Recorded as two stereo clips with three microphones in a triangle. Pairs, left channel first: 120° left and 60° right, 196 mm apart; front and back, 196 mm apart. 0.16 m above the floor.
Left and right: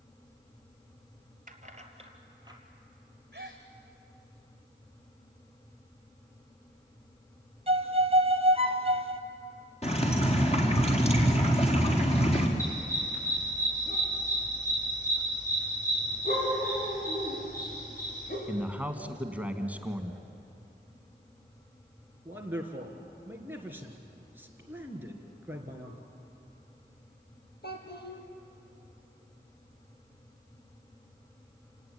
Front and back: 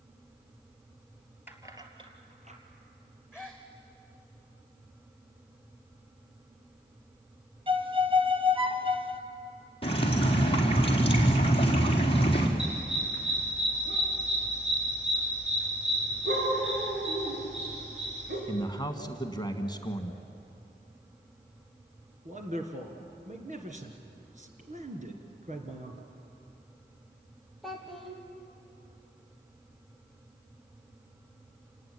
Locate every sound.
1.5 s keys jangling: 100° right, 1.8 m; by 2.6 s 130° right, 2.5 m
3.3 s a gasp: 95° right, 3 m
7.7 s a violin: 115° right, 1.2 m
9.8 s dripping: 60° left, 4 m
12.6 s a dog barking: 165° left, 9.5 m
18.5 s a man speaking: 10° left, 1.6 m
22.2 s a man speaking: 140° right, 3 m
27.6 s a child speaking: 90° left, 2.5 m